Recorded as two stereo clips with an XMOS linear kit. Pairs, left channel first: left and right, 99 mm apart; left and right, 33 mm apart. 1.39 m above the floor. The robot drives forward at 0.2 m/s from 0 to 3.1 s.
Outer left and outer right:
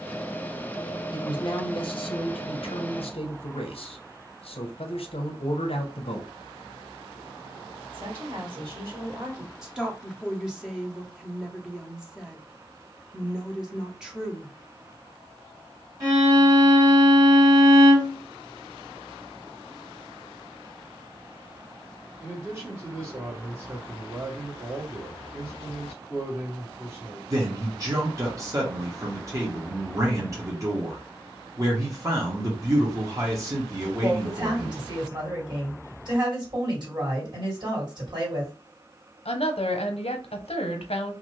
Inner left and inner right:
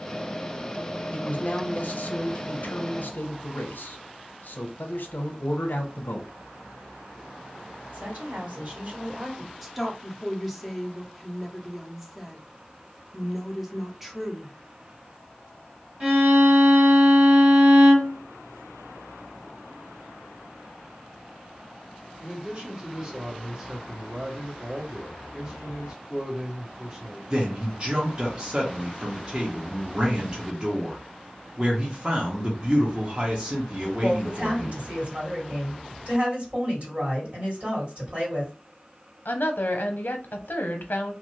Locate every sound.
1.1 s a man speaking: 50° left (ahead or behind), 0.8 m; by 6.3 s 70° left (ahead or behind), 0.7 m
7.9 s a woman speaking: 50° right (ahead or behind), 2 m
9.6 s a woman speaking: 5° right (ahead or behind), 0.8 m
16.0 s a violin: 40° right (ahead or behind), 2 m
22.2 s a man speaking: 25° right (ahead or behind), 1.4 m
27.3 s a man speaking: 35° right (ahead or behind), 0.9 m
34.0 s a woman speaking: 50° right (ahead or behind), 2 m
39.2 s a woman speaking: 85° left, 0.7 m